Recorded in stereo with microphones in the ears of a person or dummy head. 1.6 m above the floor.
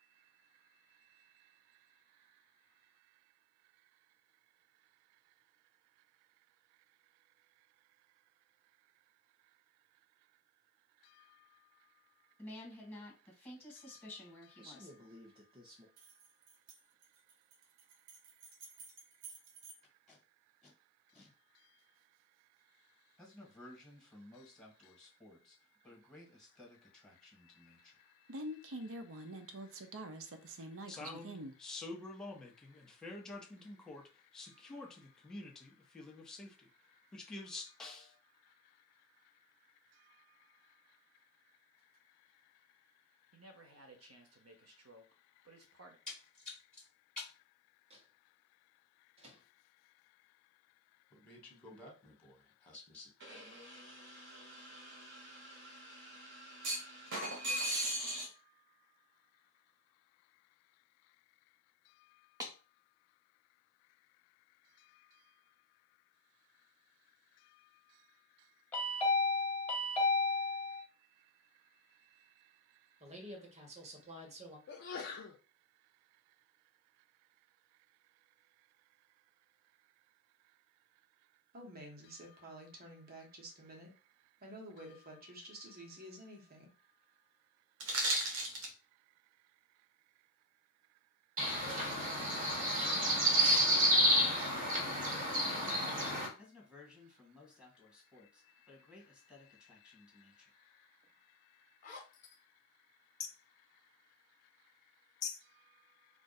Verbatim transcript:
The man had not the faintest suspicion where he was. I should have believed that this man... Has an aversion for most outdoor sports, but a great aesthetic attraction to nature. Then came there one and told Sir Darras that the same knight was within. Sober lawmaking and fair judgment in court secure to the community a feeling of safety, which gives... He never had a chance to make a stroke, but his part... What made you go back, my boy? Asked Missus The lady of the castle supplied Sir Long... Oh, Maisie, said Polly, turning back just a minute. I know the way to Fletcher's just as easy as anything. Has an aversion for most outdoor sports, but a great aesthetic attraction to nature.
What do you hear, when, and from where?
12.4 s a woman speaking: centre (ahead or behind), 1.8 m
14.6 s a man speaking: 30° right (ahead or behind), 0.7 m
16.0 s keys jangling: 65° right (ahead or behind), 1.1 m
19.8 s tape being pulled: centre (ahead or behind), 1.7 m
23.2 s a man speaking: centre (ahead or behind), 1.7 m
28.3 s a woman speaking: 80° right, 0.6 m
30.9 s a man speaking: centre (ahead or behind), 1.0 m
37.8 s a snare drum: 5° left (ahead or behind), 0.6 m
43.3 s a man speaking: 75° right (ahead or behind), 0.8 m
46.1 s a splash: 5° left (ahead or behind), 1.6 m
47.9 s a microwave: 35° right (ahead or behind), 1.0 m
51.1 s a man speaking: 10° left (ahead or behind), 1.6 m
53.2 s a blender: 65° right (ahead or behind), 1.2 m
56.6 s a clunk: 60° right (ahead or behind), 0.8 m
62.4 s a clap: 15° right (ahead or behind), 0.7 m
68.7 s a chime: 10° left (ahead or behind), 1.1 m
73.0 s a man speaking: 40° right (ahead or behind), 1.2 m
74.7 s a sneeze: 60° left (ahead or behind), 0.5 m
81.5 s a woman speaking: 55° right (ahead or behind), 1.2 m
87.8 s crushing: 80° right, 0.8 m
91.4 s a bird: 50° right (ahead or behind), 1.6 m
96.4 s a man speaking: 5° right (ahead or behind), 1.7 m
101.8 s a zipper: 45° left (ahead or behind), 1.2 m
103.2 s hammering: 20° left (ahead or behind), 0.6 m